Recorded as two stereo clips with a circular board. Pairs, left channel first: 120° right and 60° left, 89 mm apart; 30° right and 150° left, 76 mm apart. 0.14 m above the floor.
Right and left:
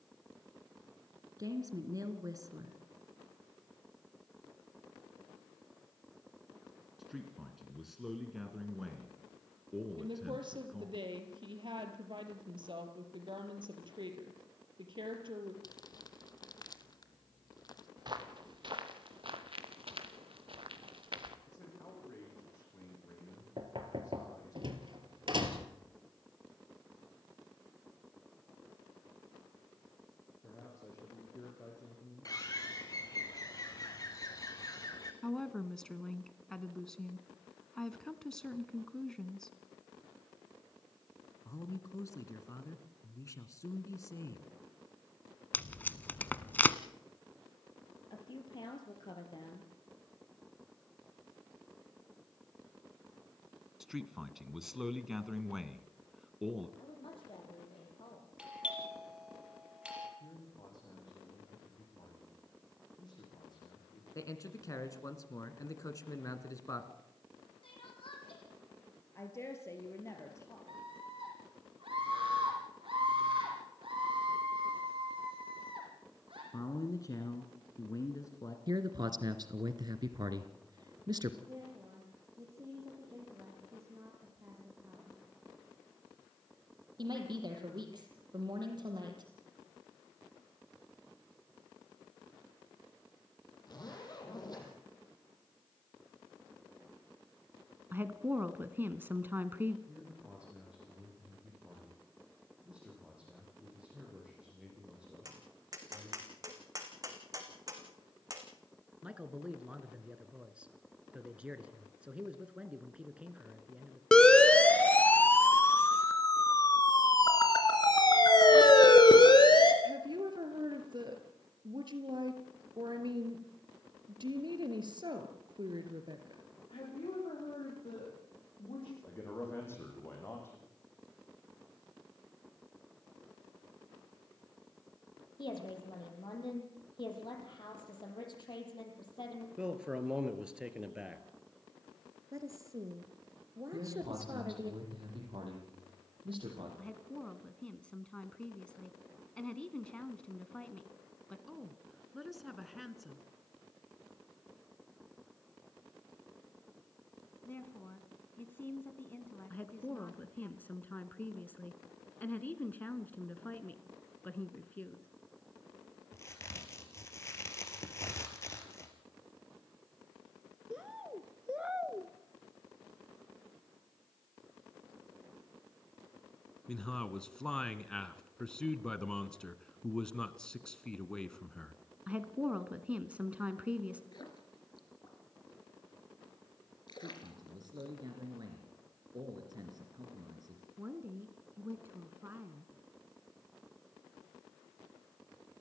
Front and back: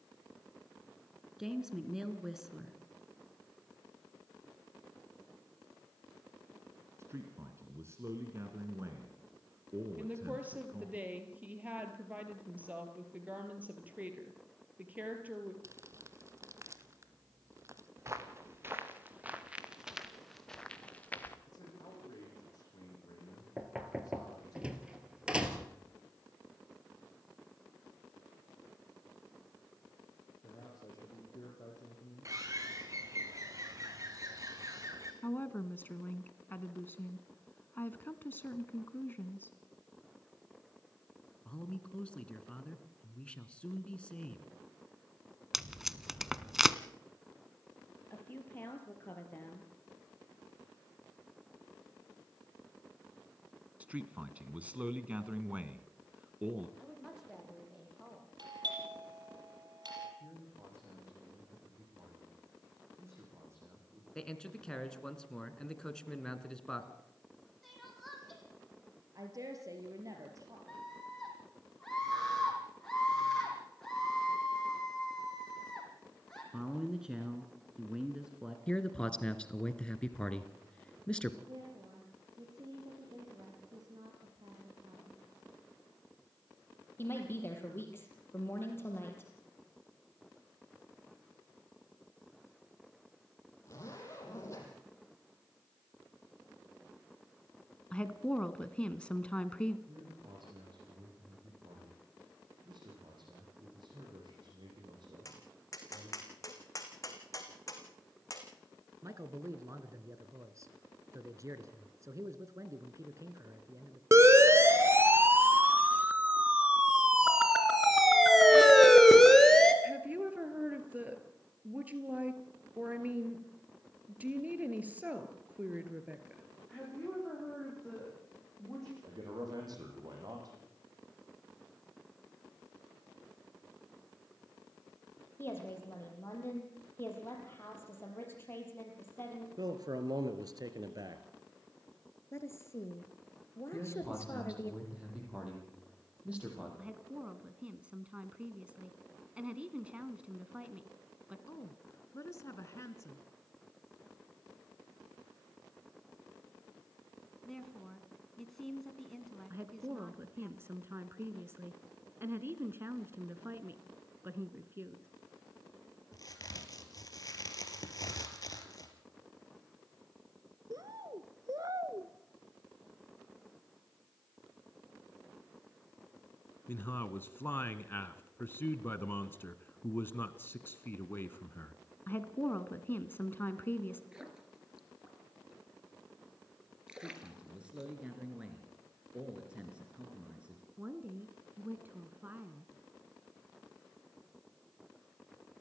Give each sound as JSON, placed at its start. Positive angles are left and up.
{"t": 1.4, "sound": "a woman speaking", "azimuth_deg": 70, "distance_m": 2.0}
{"t": 7.0, "sound": "a man speaking", "azimuth_deg": 145, "distance_m": 2.0}
{"t": 10.0, "sound": "a woman speaking", "azimuth_deg": 80, "distance_m": 3.0}
{"t": 15.6, "sound": "crumpling", "azimuth_deg": -160, "distance_m": 0.9}
{"t": 18.0, "sound": "footsteps", "azimuth_deg": 95, "distance_m": 3.0}
{"t": 21.5, "sound": "a man speaking", "azimuth_deg": -70, "distance_m": 7.0}
{"t": 23.6, "sound": "knocking", "azimuth_deg": 75, "distance_m": 2.0}
{"t": 30.4, "sound": "a man speaking", "azimuth_deg": -65, "distance_m": 3.5}
{"t": 32.2, "sound": "a bird", "azimuth_deg": -170, "distance_m": 1.9}
{"t": 35.2, "sound": "a woman speaking", "azimuth_deg": -45, "distance_m": 1.1}
{"t": 41.5, "sound": "a man speaking", "azimuth_deg": -100, "distance_m": 1.5}
{"t": 45.5, "sound": "tape being pulled", "azimuth_deg": -135, "distance_m": 0.8}
{"t": 48.1, "sound": "a woman speaking", "azimuth_deg": -95, "distance_m": 2.5}
{"t": 53.8, "sound": "a man speaking", "azimuth_deg": 140, "distance_m": 1.0}
{"t": 56.8, "sound": "a woman speaking", "azimuth_deg": -130, "distance_m": 6.5}
{"t": 58.4, "sound": "a doorbell", "azimuth_deg": 140, "distance_m": 5.5}
{"t": 60.2, "sound": "a man speaking", "azimuth_deg": -155, "distance_m": 9.5}
{"t": 64.2, "sound": "a man speaking", "azimuth_deg": -110, "distance_m": 1.9}
{"t": 67.6, "sound": "crying", "azimuth_deg": -120, "distance_m": 4.5}
{"t": 69.2, "sound": "a woman speaking", "azimuth_deg": -175, "distance_m": 3.0}
{"t": 70.7, "sound": "a scream", "azimuth_deg": 55, "distance_m": 6.5}
{"t": 76.5, "sound": "a man speaking", "azimuth_deg": -135, "distance_m": 1.6}
{"t": 78.7, "sound": "a man speaking", "azimuth_deg": 40, "distance_m": 1.6}
{"t": 81.5, "sound": "a woman speaking", "azimuth_deg": 120, "distance_m": 6.0}
{"t": 87.0, "sound": "a woman speaking", "azimuth_deg": 25, "distance_m": 5.0}
{"t": 93.7, "sound": "a zipper", "azimuth_deg": -80, "distance_m": 5.5}
{"t": 97.9, "sound": "a woman speaking", "azimuth_deg": 25, "distance_m": 1.1}
{"t": 99.9, "sound": "a man speaking", "azimuth_deg": 140, "distance_m": 6.5}
{"t": 105.2, "sound": "tapping", "azimuth_deg": 10, "distance_m": 3.0}
{"t": 109.0, "sound": "a man speaking", "azimuth_deg": 135, "distance_m": 1.6}
{"t": 114.1, "sound": "a siren", "azimuth_deg": 165, "distance_m": 2.0}
{"t": 119.8, "sound": "a woman speaking", "azimuth_deg": 80, "distance_m": 2.5}
{"t": 126.7, "sound": "a woman speaking", "azimuth_deg": -120, "distance_m": 7.0}
{"t": 129.0, "sound": "a man speaking", "azimuth_deg": 175, "distance_m": 7.0}
{"t": 135.4, "sound": "a woman speaking", "azimuth_deg": -90, "distance_m": 5.5}
{"t": 139.6, "sound": "a man speaking", "azimuth_deg": 140, "distance_m": 2.0}
{"t": 142.3, "sound": "a woman speaking", "azimuth_deg": 15, "distance_m": 2.5}
{"t": 143.7, "sound": "a man speaking", "azimuth_deg": 75, "distance_m": 6.0}
{"t": 146.8, "sound": "a woman speaking", "azimuth_deg": -175, "distance_m": 1.3}
{"t": 151.5, "sound": "a woman speaking", "azimuth_deg": -30, "distance_m": 1.7}
{"t": 157.4, "sound": "a woman speaking", "azimuth_deg": -110, "distance_m": 1.5}
{"t": 159.5, "sound": "a woman speaking", "azimuth_deg": 180, "distance_m": 1.3}
{"t": 166.1, "sound": "a crack", "azimuth_deg": -65, "distance_m": 2.5}
{"t": 170.7, "sound": "a bird", "azimuth_deg": 135, "distance_m": 0.7}
{"t": 176.7, "sound": "a man speaking", "azimuth_deg": -50, "distance_m": 1.1}
{"t": 182.1, "sound": "a woman speaking", "azimuth_deg": 0, "distance_m": 1.3}
{"t": 184.1, "sound": "a splash", "azimuth_deg": -135, "distance_m": 2.5}
{"t": 186.9, "sound": "a man speaking", "azimuth_deg": 75, "distance_m": 2.5}
{"t": 190.8, "sound": "a woman speaking", "azimuth_deg": 105, "distance_m": 1.2}